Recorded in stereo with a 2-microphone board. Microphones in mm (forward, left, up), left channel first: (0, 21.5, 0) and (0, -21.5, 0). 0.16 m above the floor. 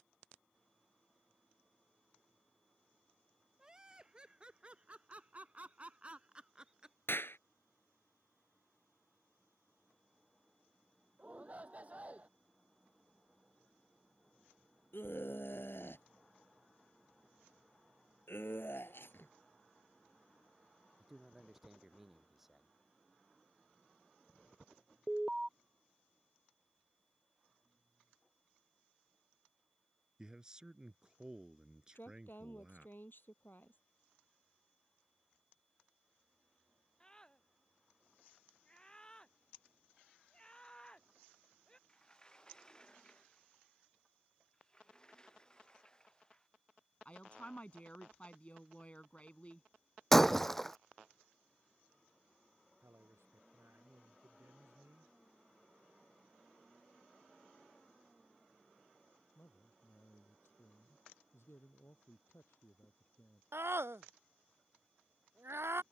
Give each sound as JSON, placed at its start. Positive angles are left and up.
{"t": 3.6, "sound": "laughter", "side_deg": -15}
{"t": 7.1, "sound": "a clap", "side_deg": 60}
{"t": 11.2, "sound": "a shout", "side_deg": -35}
{"t": 14.9, "sound": "a scream", "side_deg": 60}
{"t": 21.0, "sound": "a man speaking", "side_deg": -5}
{"t": 25.1, "sound": "an alarm", "side_deg": -5}
{"t": 30.2, "sound": "a man speaking", "side_deg": -15}
{"t": 31.9, "sound": "a woman speaking", "side_deg": 50}
{"t": 37.0, "sound": "a scream", "side_deg": 20}
{"t": 41.9, "sound": "a sliding door", "side_deg": 15}
{"t": 47.0, "sound": "a woman speaking", "side_deg": 30}
{"t": 50.1, "sound": "breaking glass", "side_deg": 5}
{"t": 52.8, "sound": "a man speaking", "side_deg": -80}
{"t": 59.4, "sound": "a man speaking", "side_deg": 75}
{"t": 63.5, "sound": "a scream", "side_deg": -70}